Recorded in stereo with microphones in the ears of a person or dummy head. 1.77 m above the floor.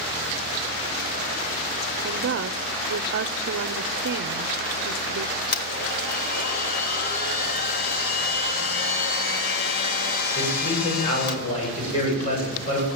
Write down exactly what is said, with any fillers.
And thus, with us to understand this. This evening hour of light is very pleasant, but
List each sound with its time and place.
2.0 s a woman speaking: 60° right (ahead or behind), 0.8 m
5.5 s a blender: 55° left (ahead or behind), 3 m
10.3 s a man speaking: 50° left (ahead or behind), 9.5 m